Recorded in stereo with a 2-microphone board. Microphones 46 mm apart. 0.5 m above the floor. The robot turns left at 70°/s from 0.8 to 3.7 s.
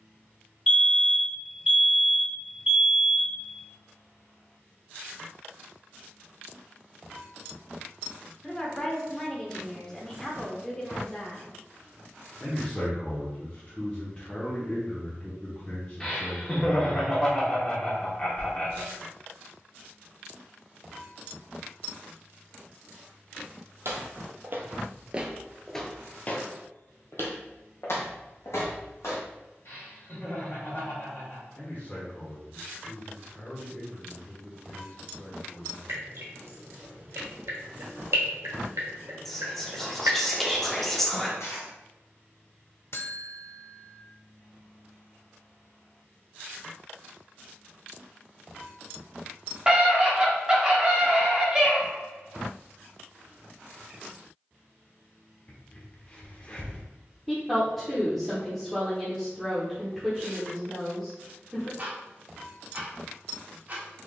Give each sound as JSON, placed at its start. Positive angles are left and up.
{"t": 0.7, "sound": "a fire alarm", "side_deg": 0, "distance_m": 1.8}
{"t": 8.4, "sound": "a woman speaking", "side_deg": 15, "distance_m": 0.9}
{"t": 12.4, "sound": "a man speaking", "side_deg": 30, "distance_m": 1.0}
{"t": 16.0, "sound": "laughter", "side_deg": 15, "distance_m": 0.8}
{"t": 18.4, "sound": "a whoosh", "side_deg": 45, "distance_m": 1.5}
{"t": 23.9, "sound": "footsteps", "side_deg": -65, "distance_m": 1.0}
{"t": 29.6, "sound": "laughter", "side_deg": 55, "distance_m": 2.0}
{"t": 31.6, "sound": "a man speaking", "side_deg": 40, "distance_m": 1.2}
{"t": 35.9, "sound": "dripping", "side_deg": -65, "distance_m": 1.0}
{"t": 39.2, "sound": "whispering", "side_deg": 10, "distance_m": 0.7}
{"t": 41.4, "sound": "a dropped coin", "side_deg": 75, "distance_m": 1.5}
{"t": 42.9, "sound": "a buzzer", "side_deg": 60, "distance_m": 0.6}
{"t": 49.7, "sound": "a scream", "side_deg": -20, "distance_m": 1.1}
{"t": 55.5, "sound": "a crack", "side_deg": 25, "distance_m": 0.6}
{"t": 57.3, "sound": "a woman speaking", "side_deg": 0, "distance_m": 0.9}
{"t": 61.8, "sound": "ticking", "side_deg": -35, "distance_m": 1.0}